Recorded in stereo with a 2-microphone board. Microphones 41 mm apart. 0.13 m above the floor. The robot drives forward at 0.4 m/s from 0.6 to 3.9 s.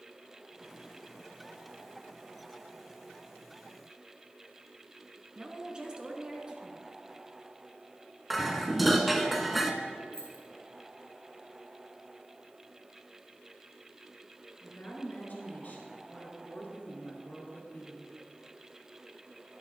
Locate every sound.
5.3 s a woman speaking: 20° right (ahead or behind), 1.2 m
8.3 s dishes clattering: centre (ahead or behind), 0.7 m
10.1 s keys jangling: 60° right (ahead or behind), 2.5 m
14.6 s a woman speaking: 40° left (ahead or behind), 1.9 m